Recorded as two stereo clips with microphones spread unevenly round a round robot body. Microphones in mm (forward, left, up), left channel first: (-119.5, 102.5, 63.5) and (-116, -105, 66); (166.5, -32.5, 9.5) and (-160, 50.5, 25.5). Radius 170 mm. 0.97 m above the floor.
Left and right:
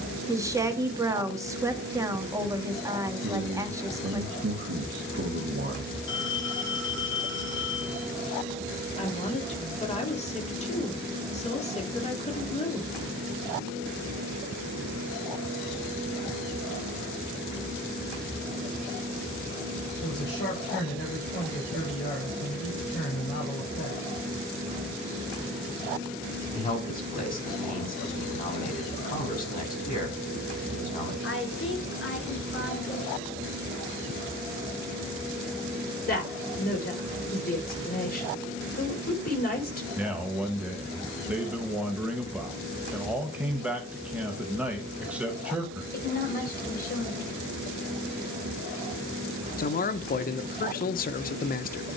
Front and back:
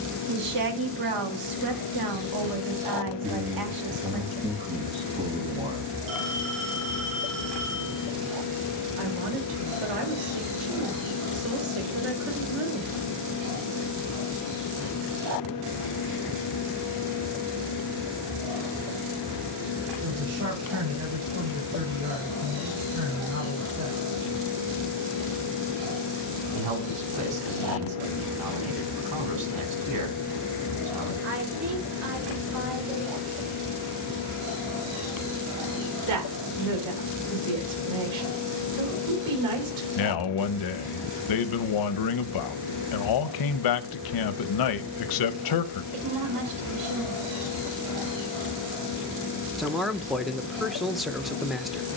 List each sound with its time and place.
0.3 s a woman speaking: 165° right, 1.6 m
3.2 s a man speaking: 120° right, 1.5 m
6.1 s a phone ringing: 120° left, 5 m
9.0 s a woman speaking: 150° left, 3 m
20.0 s a man speaking: 120° left, 5 m
26.5 s a man speaking: 140° left, 6 m
31.2 s a woman speaking: 115° left, 3.5 m
36.1 s a woman speaking: 135° left, 3.5 m
40.0 s a man speaking: 5° right, 0.8 m
45.9 s a woman speaking: 130° left, 4.5 m
49.6 s a man speaking: 75° left, 0.5 m